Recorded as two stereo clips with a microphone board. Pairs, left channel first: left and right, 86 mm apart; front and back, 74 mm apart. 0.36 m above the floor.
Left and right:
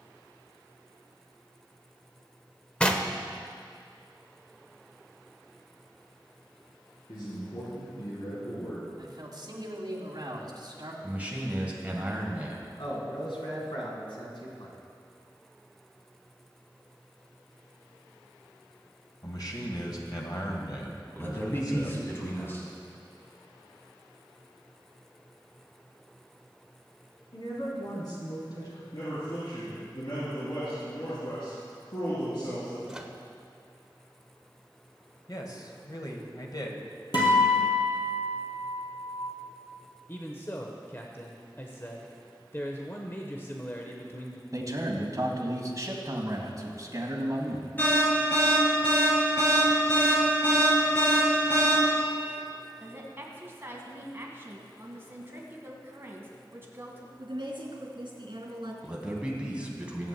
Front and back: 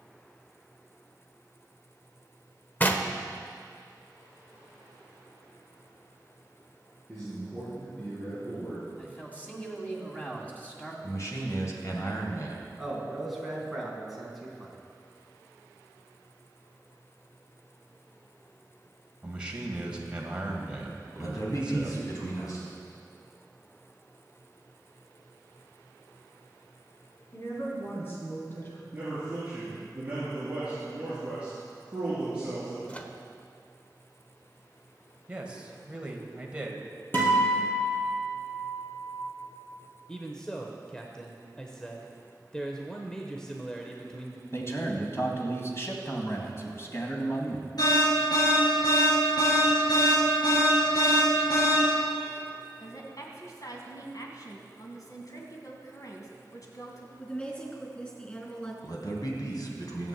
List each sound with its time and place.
2.8 s knocking: 25° left, 0.8 m
7.1 s a man speaking: 85° left, 5.5 m
9.0 s a man speaking: 65° right, 2 m
11.0 s a man speaking: 25° right, 2.5 m
12.8 s a man speaking: 95° left, 3 m
19.2 s a man speaking: 110° left, 1.7 m
21.1 s a man speaking: 30° left, 3 m
27.3 s a woman speaking: 55° left, 4 m
28.9 s a man speaking: 110° left, 4.5 m
32.9 s a microwave: 25° right, 0.9 m
35.3 s a man speaking: 110° left, 1.6 m
37.1 s a guitar: 65° left, 3.5 m
40.1 s a man speaking: 70° left, 1.0 m
44.5 s a man speaking: 45° right, 2 m
47.8 s an alarm: 25° left, 5 m
52.8 s a woman speaking: 30° right, 2.5 m
57.2 s a woman speaking: 70° right, 4 m
58.8 s a man speaking: 15° right, 2.5 m